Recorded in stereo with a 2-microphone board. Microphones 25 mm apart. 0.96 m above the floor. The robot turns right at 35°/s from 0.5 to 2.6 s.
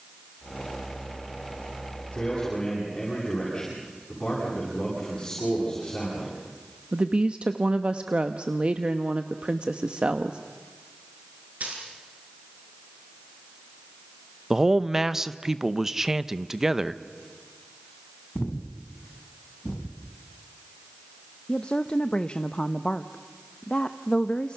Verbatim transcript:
Trails ran in every direction. The bark had been rubbed from scores of saplings. The bees took one of us grubs and laid her in one of the princess's cells. The whole mass of people was chanting together. He observed an abrasion upon the bark, that, though very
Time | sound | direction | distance
2.1 | a man speaking | 45° left (ahead or behind) | 9.5 m
6.9 | a woman speaking | 45° right (ahead or behind) | 0.8 m
11.6 | a dropped coin | 70° right (ahead or behind) | 5.5 m
14.5 | a man speaking | 15° right (ahead or behind) | 0.7 m
18.4 | breathing | 70° left (ahead or behind) | 2.0 m
21.5 | a woman speaking | 45° left (ahead or behind) | 0.7 m